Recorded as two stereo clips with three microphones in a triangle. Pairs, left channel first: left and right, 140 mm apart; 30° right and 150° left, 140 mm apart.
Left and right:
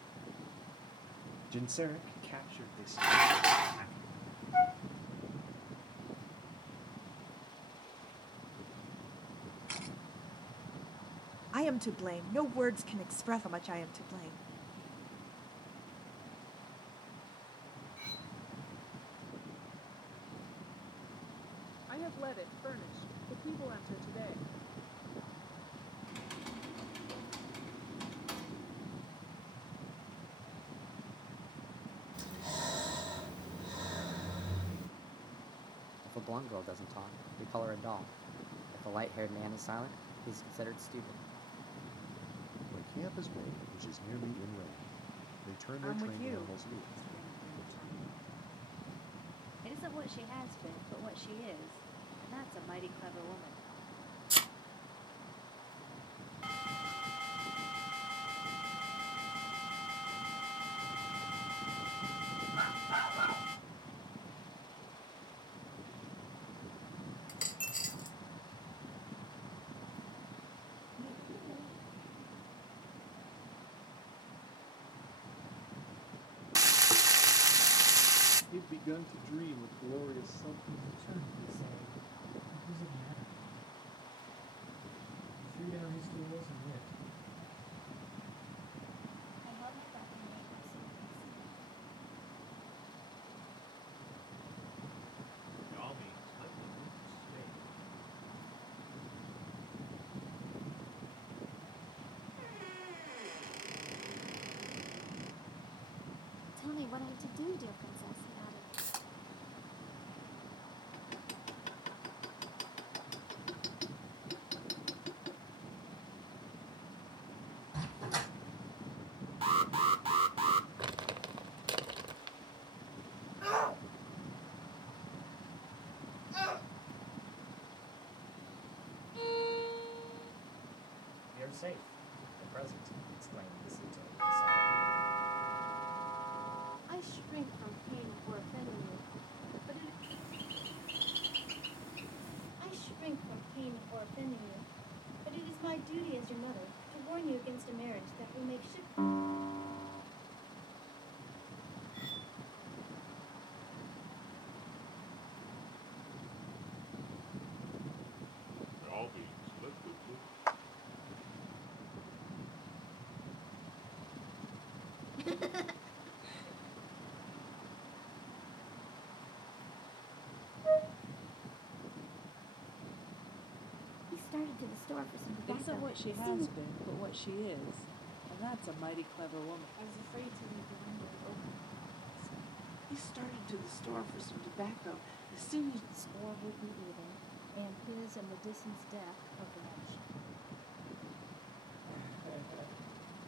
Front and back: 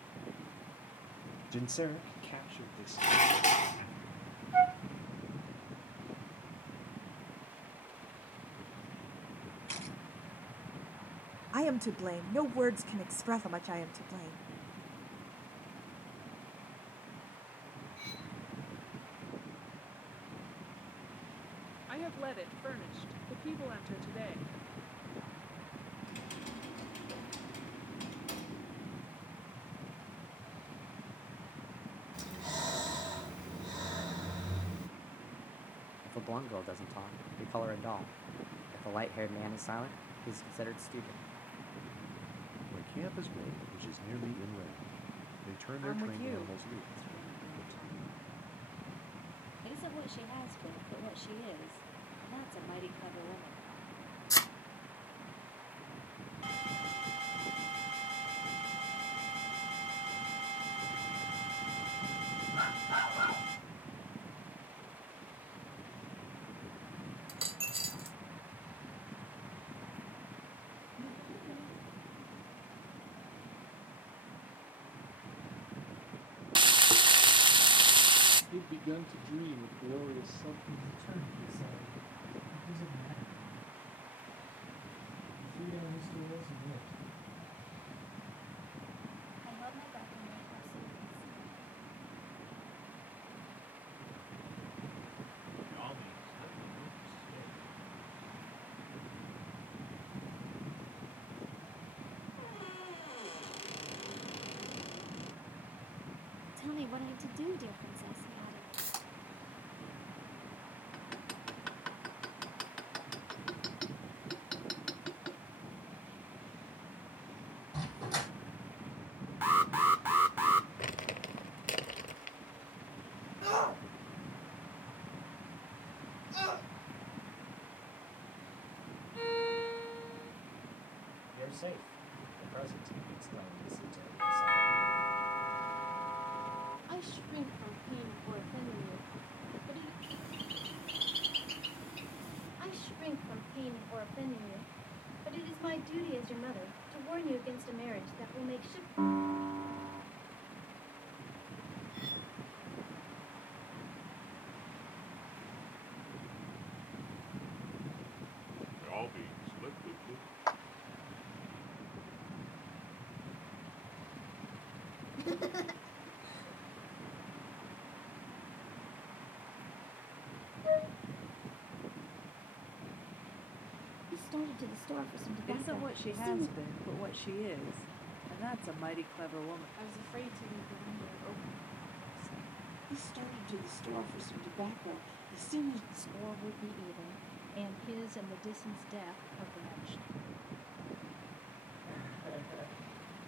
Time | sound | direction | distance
1.5 | a man speaking | 75° right | 1.0 m
3.0 | dishes clattering | 5° right | 0.9 m
4.5 | a flute | 100° left | 0.7 m
9.7 | a camera shutter | 165° right | 5 m
11.5 | a woman speaking | 170° right | 0.5 m
18.0 | cutlery clinking | 165° right | 4 m
21.9 | a woman speaking | 65° left | 0.6 m
26.0 | typing on a keyboard | 5° right | 2 m
32.1 | breathing | 150° right | 5 m
36.0 | a man speaking | 80° right | 0.6 m
42.7 | a man speaking | 95° left | 0.6 m
45.8 | a woman speaking | 30° left | 1.2 m
49.6 | a woman speaking | 10° right | 1.3 m
54.3 | a thud | 85° right | 0.7 m
56.4 | an alarm | 170° right | 4.5 m
62.6 | a dog barking | 150° right | 3 m
67.3 | a dropped coin | 105° left | 0.6 m
71.0 | laughter | 160° right | 5 m
76.5 | frying | 155° right | 0.5 m
78.5 | a man speaking | 145° left | 0.9 m
80.7 | a man speaking | 130° right | 4 m
85.4 | a man speaking | straight behind | 3 m
89.5 | a woman speaking | 135° right | 4 m
95.7 | a man speaking | 155° right | 6 m
102.4 | a squeak | 80° right | 0.5 m
106.6 | a woman speaking | 135° left | 0.8 m
108.7 | a pop | 165° right | 5 m
110.9 | hammering | 55° left | 2.5 m
117.7 | a dog barking | 150° right | 7 m
119.4 | an alarm | 135° right | 1.2 m
120.8 | crumpling | 35° right | 0.5 m
123.4 | a shout | 170° right | 3 m
129.2 | a violin | 45° left | 0.8 m
131.3 | a man speaking | 155° right | 3 m
134.2 | a doorbell | 40° left | 1.2 m
136.9 | a woman speaking | 155° right | 1.7 m
140.0 | a bird | 160° right | 2.5 m
142.6 | a woman speaking | 130° right | 3 m
149.0 | a piano | 120° left | 1.4 m
151.9 | cutlery clinking | 160° right | 4 m
158.8 | a man speaking | 120° right | 1.8 m
160.5 | a clap | 25° left | 0.6 m
165.2 | laughter | 10° right | 1.0 m
170.6 | a flute | 150° right | 4.5 m
174.1 | a woman speaking | 155° left | 0.7 m
175.5 | a woman speaking | 45° left | 0.9 m
179.8 | a woman speaking | 125° right | 2 m
182.9 | a woman speaking | 175° left | 1.8 m
185.9 | a woman speaking | 130° right | 0.7 m
191.9 | laughter | 140° right | 5 m